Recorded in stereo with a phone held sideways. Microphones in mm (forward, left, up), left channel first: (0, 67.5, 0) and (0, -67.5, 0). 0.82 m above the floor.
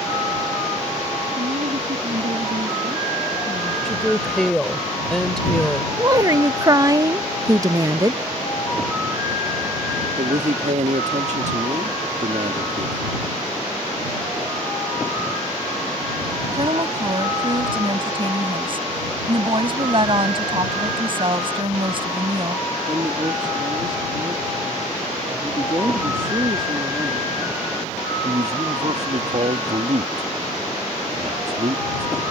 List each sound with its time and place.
1.4 s a woman speaking: 70° right (ahead or behind)
3.9 s a woman speaking: 5° left (ahead or behind)
6.0 s a woman speaking: 25° right (ahead or behind)
10.2 s a man speaking: 55° right (ahead or behind)
16.5 s a woman speaking: 40° right (ahead or behind)
22.9 s a woman speaking: 35° right (ahead or behind)
28.2 s a man speaking: 55° right (ahead or behind)